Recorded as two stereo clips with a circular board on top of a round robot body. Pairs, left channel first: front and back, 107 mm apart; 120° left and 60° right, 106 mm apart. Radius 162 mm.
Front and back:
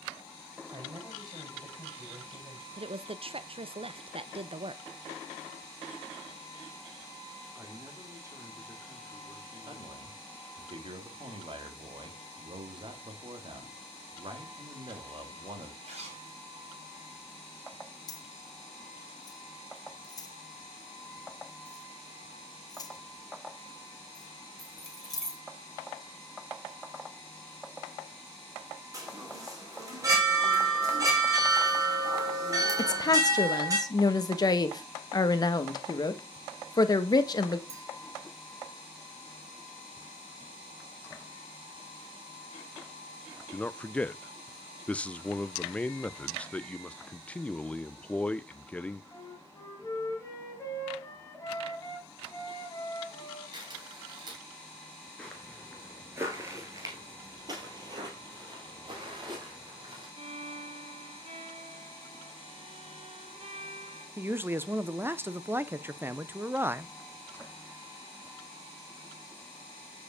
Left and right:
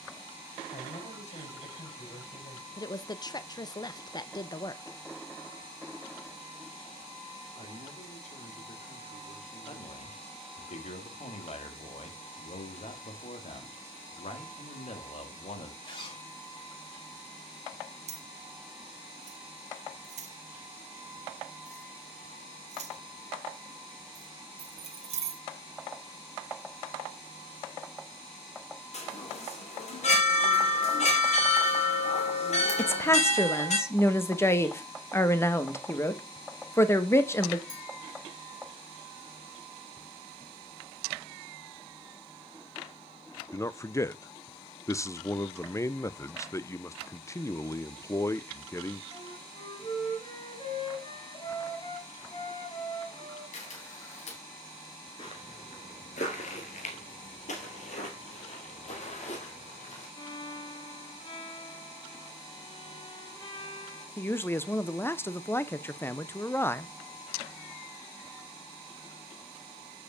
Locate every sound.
0.7 s a man speaking: 130° left, 4 m
2.8 s a woman speaking: 165° left, 0.8 m
7.5 s a man speaking: 115° left, 2.5 m
9.6 s a man speaking: 140° left, 1.9 m
15.8 s a zipper: 165° left, 3.5 m
18.1 s keys jangling: 55° right, 0.9 m
24.6 s keys jangling: 85° right, 1.4 m
28.9 s a chime: 120° left, 3.5 m
32.8 s a woman speaking: 55° left, 1.0 m
37.7 s a clink: 170° left, 3 m
43.5 s a man speaking: 70° left, 0.6 m
49.1 s a flute: 65° left, 2.5 m
53.5 s a camera shutter: 130° left, 3 m
55.2 s footsteps: 80° left, 0.9 m; by 60.1 s 135° left, 3 m
60.2 s a violin: 165° left, 1.9 m
64.2 s a man speaking: 150° left, 0.8 m